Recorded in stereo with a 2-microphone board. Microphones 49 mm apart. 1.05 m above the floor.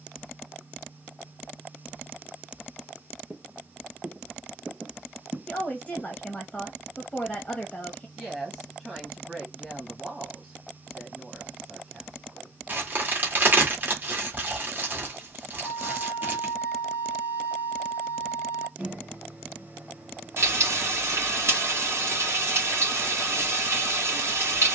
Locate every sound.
3.3 s footsteps: 10° right (ahead or behind), 1.9 m; by 6.1 s 25° right (ahead or behind), 1.1 m
5.5 s a woman speaking: 20° left (ahead or behind), 1.1 m
8.2 s a woman speaking: 10° right (ahead or behind), 1.6 m
12.7 s a crack: 40° right (ahead or behind), 1.5 m
15.6 s a flute: 45° right (ahead or behind), 1.6 m
18.8 s a microwave: 25° right (ahead or behind), 1.9 m
20.4 s frying: 60° right (ahead or behind), 2 m